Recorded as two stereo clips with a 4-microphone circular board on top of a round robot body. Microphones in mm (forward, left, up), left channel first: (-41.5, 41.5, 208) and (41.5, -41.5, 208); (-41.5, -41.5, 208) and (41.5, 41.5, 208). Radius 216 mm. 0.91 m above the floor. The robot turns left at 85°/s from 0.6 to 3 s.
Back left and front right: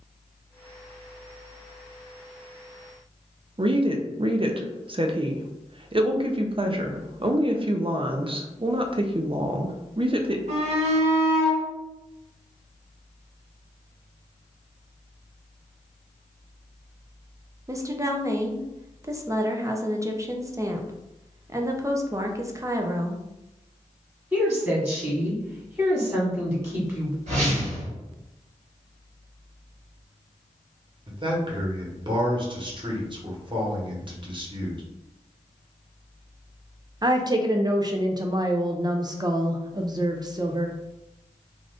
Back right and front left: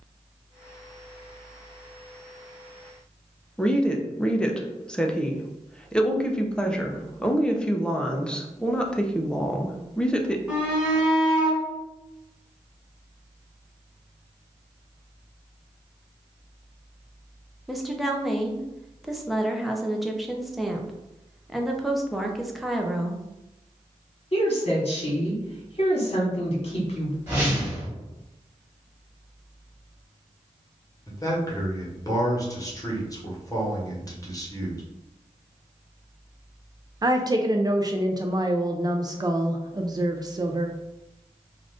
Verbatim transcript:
"Read it, read it," said he. "It will give you pleasure. Only a few lines. Will not take you long. Read it the Mister Delamain, this letter has an Egyptian stamp, and the postmark is Cairo." "Here," said she, "here is something to keep you." At that period, bars to streets were falling into disuse. "I've taken a notion into my old numbskull," observed Silver.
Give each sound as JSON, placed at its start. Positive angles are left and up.
{"t": 3.6, "sound": "a woman speaking", "azimuth_deg": -55, "distance_m": 0.7}
{"t": 10.5, "sound": "a shout", "azimuth_deg": -35, "distance_m": 1.5}
{"t": 17.7, "sound": "a woman speaking", "azimuth_deg": -45, "distance_m": 0.7}
{"t": 24.3, "sound": "a woman speaking", "azimuth_deg": -110, "distance_m": 1.4}
{"t": 27.3, "sound": "a whoosh", "azimuth_deg": -30, "distance_m": 1.5}
{"t": 31.1, "sound": "a man speaking", "azimuth_deg": -80, "distance_m": 1.3}
{"t": 37.0, "sound": "a woman speaking", "azimuth_deg": 0, "distance_m": 0.5}